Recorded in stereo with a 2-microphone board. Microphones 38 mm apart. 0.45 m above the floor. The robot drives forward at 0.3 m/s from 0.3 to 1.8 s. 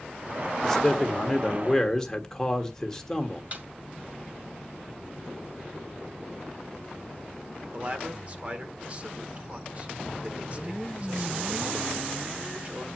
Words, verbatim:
Stepping on it unawares had caused his stumble. The labyrinth, the spider, the silver plunks, the instinct was as a which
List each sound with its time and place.
0.6 s a man speaking: 10° left (ahead or behind), 1.4 m; by 3.4 s 15° left (ahead or behind), 1.2 m
3.5 s a snare drum: 40° right (ahead or behind), 2.0 m
7.7 s a man speaking: 35° right (ahead or behind), 1.4 m